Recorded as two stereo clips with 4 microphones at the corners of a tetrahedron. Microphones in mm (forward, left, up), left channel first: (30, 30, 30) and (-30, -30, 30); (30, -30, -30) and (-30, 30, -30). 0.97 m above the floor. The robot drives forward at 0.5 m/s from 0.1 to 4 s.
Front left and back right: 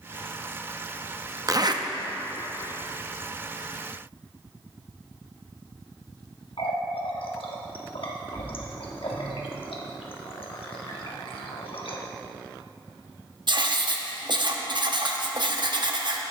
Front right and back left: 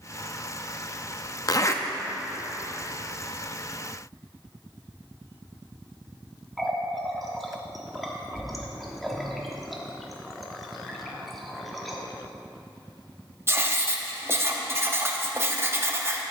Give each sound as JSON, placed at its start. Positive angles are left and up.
{"t": 1.5, "sound": "a zipper", "azimuth_deg": -90, "distance_m": 0.6}
{"t": 6.6, "sound": "a running tap", "azimuth_deg": 45, "distance_m": 1.2}
{"t": 13.5, "sound": "writing", "azimuth_deg": -165, "distance_m": 0.8}